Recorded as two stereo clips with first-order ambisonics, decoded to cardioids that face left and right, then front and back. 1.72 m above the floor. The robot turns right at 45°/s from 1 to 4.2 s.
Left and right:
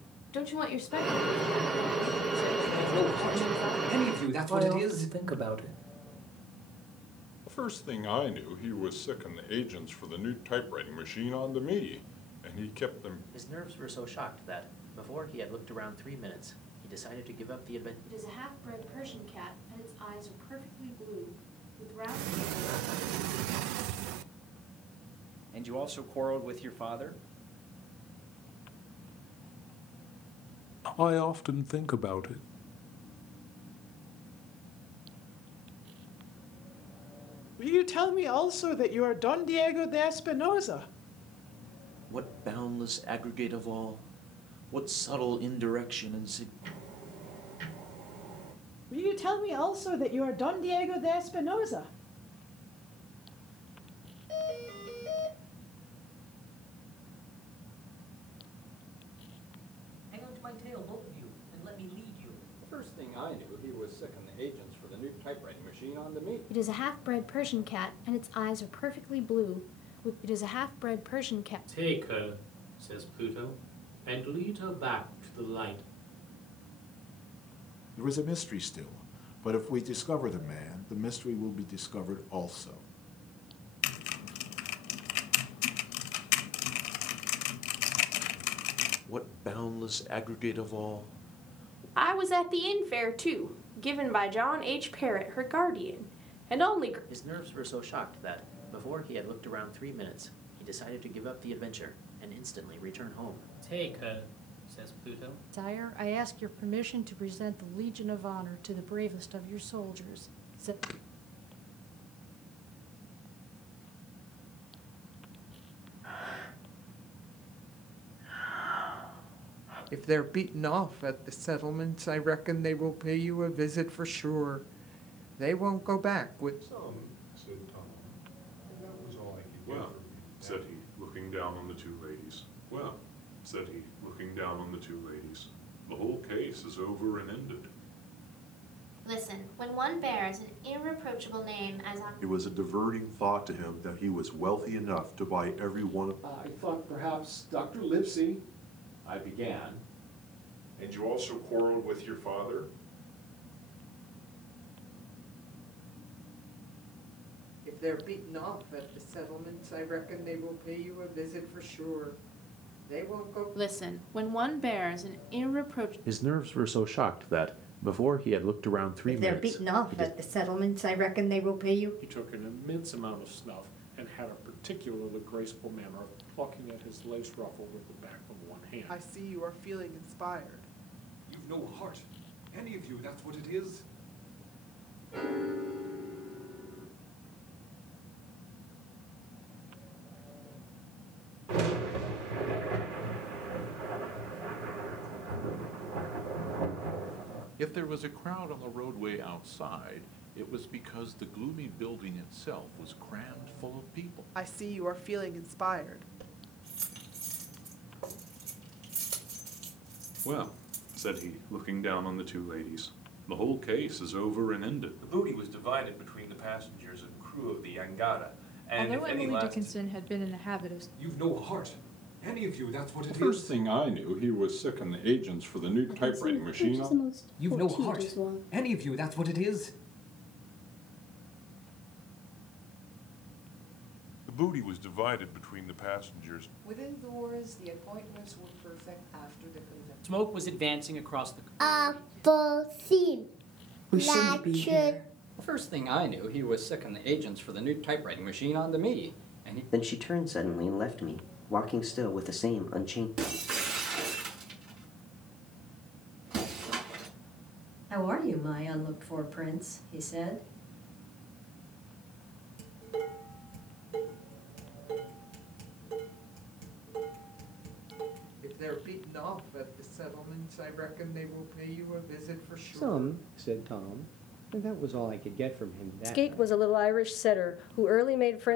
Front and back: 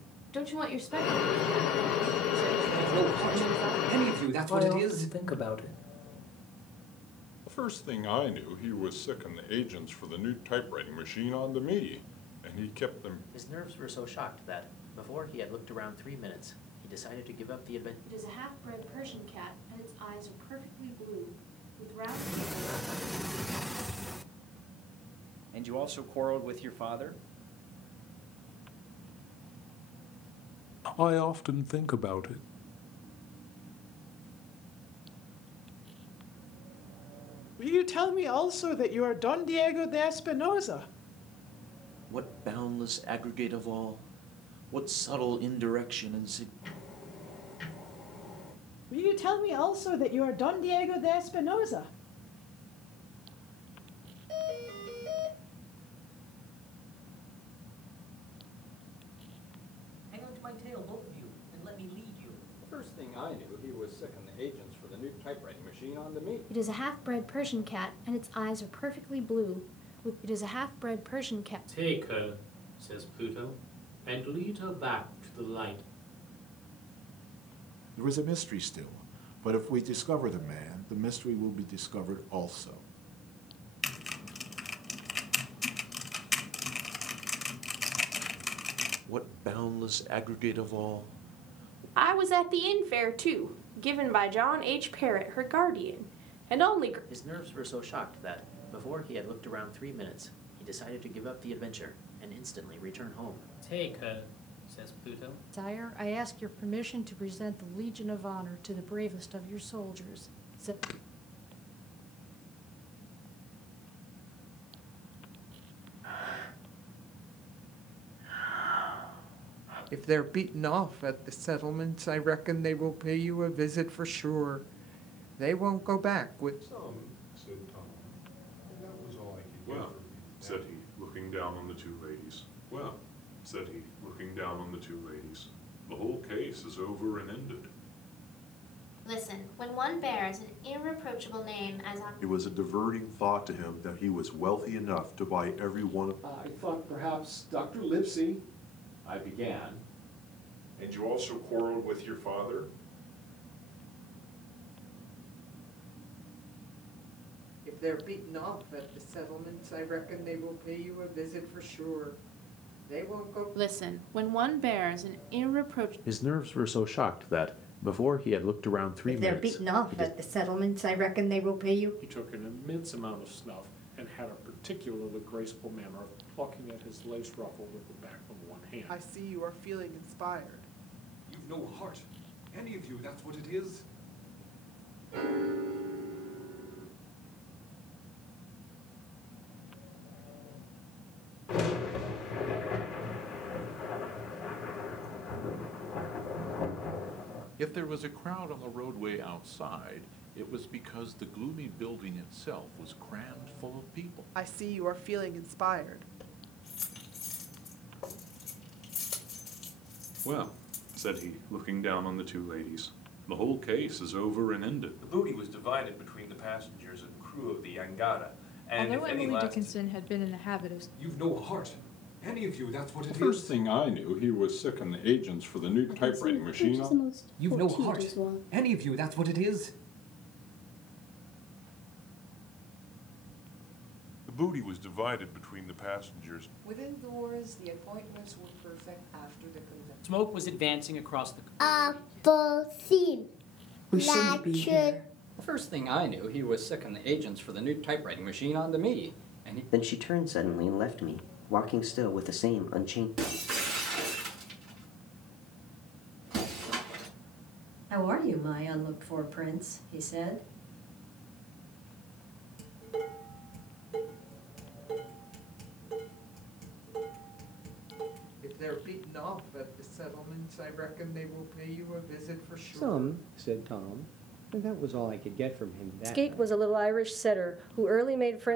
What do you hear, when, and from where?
0.3 s a woman speaking: 85° left, 3 m; by 3.8 s 150° right, 3 m
2.8 s a man speaking: 145° left, 3 m; by 5.1 s 150° right, 3 m
4.4 s a man speaking: 50° right, 2.5 m
7.5 s a man speaking: 30° left, 1.3 m
13.3 s a man speaking: 30° right, 2.5 m
18.1 s a woman speaking: 160° right, 5.5 m
22.1 s a sliding door: 90° right, 0.6 m
25.5 s a man speaking: 150° right, 1.2 m
30.9 s a man speaking: 40° left, 0.7 m
37.6 s a woman speaking: 55° left, 0.8 m
42.1 s a man speaking: 135° right, 1.5 m
46.6 s ticking: 75° right, 3.5 m
48.9 s a woman speaking: 5° right, 0.9 m
54.3 s a doorbell: 130° right, 5 m
60.1 s a man speaking: 120° right, 7.5 m
62.6 s a man speaking: 65° right, 4 m
66.5 s a woman speaking: 90° left, 0.9 m
70.2 s a woman speaking: 100° left, 0.8 m
71.7 s a man speaking: 115° right, 5.5 m
78.0 s a man speaking: 160° left, 1.2 m
83.8 s typing on a keyboard: 80° left, 0.7 m
89.1 s a man speaking: 170° left, 0.9 m
92.0 s a woman speaking: 165° right, 1.4 m
97.1 s a man speaking: 115° right, 2 m
103.6 s a man speaking: 35° right, 2.5 m
105.5 s a woman speaking: 100° right, 1.3 m
110.8 s snoring: 25° left, 1.3 m
116.0 s breathing: 165° right, 4 m
119.9 s a woman speaking: 140° right, 0.8 m
126.6 s a man speaking: 75° right, 5 m
129.7 s a man speaking: 130° right, 5 m
132.7 s a man speaking: 85° right, 4 m
139.1 s a woman speaking: 55° right, 5 m
142.2 s a man speaking: 40° right, 2 m
146.2 s a man speaking: 125° right, 3.5 m
150.8 s a man speaking: 130° right, 5.5 m
157.7 s a woman speaking: 130° right, 5.5 m
163.6 s a woman speaking: 170° right, 1.0 m
166.1 s a man speaking: 55° right, 0.6 m
169.1 s a woman speaking: 120° right, 3 m
172.0 s a man speaking: 100° right, 2.5 m
178.9 s a woman speaking: 150° right, 1.6 m
181.3 s a man speaking: 105° right, 5.5 m
185.1 s a piano: 165° right, 3 m
191.5 s a crack: 55° right, 3.5 m
197.6 s a man speaking: 125° right, 1.3 m
204.3 s a woman speaking: 160° right, 0.8 m
206.2 s keys jangling: 60° right, 4.5 m
210.2 s a man speaking: 140° right, 1.5 m
215.0 s a man speaking: 50° right, 4 m
218.8 s a woman speaking: 20° right, 1.3 m
221.0 s a man speaking: 55° right, 4.5 m
223.1 s a man speaking: 40° right, 1.8 m
225.9 s a woman speaking: 25° left, 1.0 m
227.4 s a man speaking: 170° left, 1.3 m
234.3 s a man speaking: 80° left, 0.8 m
236.6 s a woman speaking: 145° right, 3 m
240.0 s a man speaking: 25° right, 1.7 m
241.6 s singing: 30° right, 1.1 m
243.9 s a woman speaking: 90° right, 1.6 m
245.4 s a man speaking: 130° right, 1.9 m
249.7 s a man speaking: 15° left, 1.3 m
253.2 s breaking glass: 120° right, 7 m
257.9 s a woman speaking: 165° right, 4 m
262.6 s dishes clattering: 115° right, 5.5 m
268.4 s a woman speaking: 110° right, 4 m
272.7 s a man speaking: 135° right, 0.7 m
276.1 s a woman speaking: 110° left, 0.8 m